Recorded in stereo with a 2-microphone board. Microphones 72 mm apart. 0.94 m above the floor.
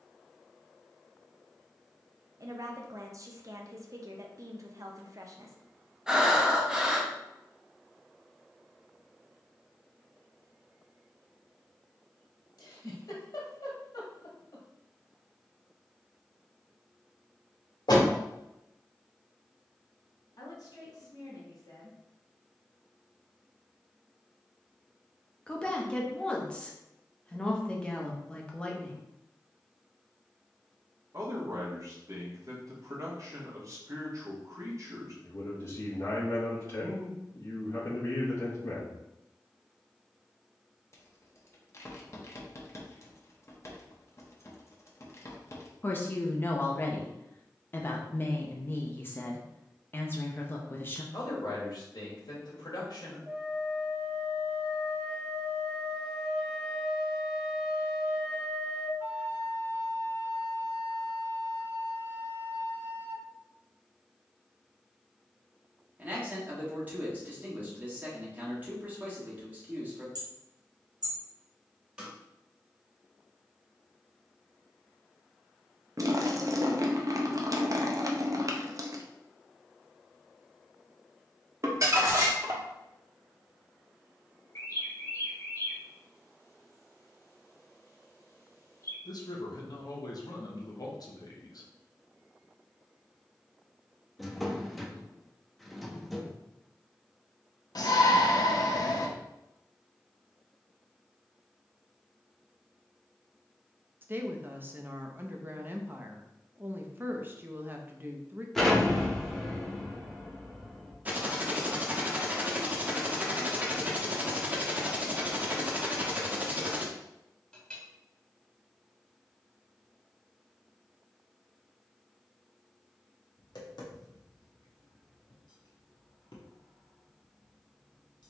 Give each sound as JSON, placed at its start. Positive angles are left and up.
{"t": 2.4, "sound": "a woman speaking", "side_deg": -50, "distance_m": 0.6}
{"t": 6.1, "sound": "breathing", "side_deg": -10, "distance_m": 0.6}
{"t": 12.6, "sound": "a giggle", "side_deg": 65, "distance_m": 1.8}
{"t": 17.9, "sound": "a door slam", "side_deg": 75, "distance_m": 1.8}
{"t": 20.4, "sound": "a woman speaking", "side_deg": 65, "distance_m": 2.0}
{"t": 25.5, "sound": "a woman speaking", "side_deg": 10, "distance_m": 0.9}
{"t": 31.1, "sound": "a man speaking", "side_deg": -45, "distance_m": 1.3}
{"t": 35.2, "sound": "a man speaking", "side_deg": 50, "distance_m": 1.0}
{"t": 40.9, "sound": "a rattle", "side_deg": 40, "distance_m": 0.9}
{"t": 45.8, "sound": "a woman speaking", "side_deg": 30, "distance_m": 0.6}
{"t": 51.1, "sound": "a man speaking", "side_deg": 65, "distance_m": 1.8}
{"t": 53.3, "sound": "a flute", "side_deg": -5, "distance_m": 1.0}
{"t": 59.0, "sound": "a flute", "side_deg": -25, "distance_m": 1.0}
{"t": 66.0, "sound": "a man speaking", "side_deg": -25, "distance_m": 1.6}
{"t": 70.2, "sound": "hammering", "side_deg": -65, "distance_m": 1.4}
{"t": 72.0, "sound": "a snare drum", "side_deg": -15, "distance_m": 1.5}
{"t": 76.0, "sound": "a splash", "side_deg": -50, "distance_m": 0.6}
{"t": 81.6, "sound": "crumpling", "side_deg": -45, "distance_m": 1.0}
{"t": 84.5, "sound": "a bird", "side_deg": 45, "distance_m": 1.3}
{"t": 89.0, "sound": "a man speaking", "side_deg": 60, "distance_m": 1.1}
{"t": 94.2, "sound": "a drawer", "side_deg": 0, "distance_m": 0.6}
{"t": 97.8, "sound": "a shout", "side_deg": 60, "distance_m": 0.9}
{"t": 104.0, "sound": "a woman speaking", "side_deg": -30, "distance_m": 0.6}
{"t": 108.5, "sound": "an explosion", "side_deg": 5, "distance_m": 1.2}
{"t": 111.0, "sound": "typing on a keyboard", "side_deg": -25, "distance_m": 0.9}
{"t": 117.5, "sound": "a clink", "side_deg": 15, "distance_m": 1.3}
{"t": 123.4, "sound": "tapping", "side_deg": 75, "distance_m": 1.0}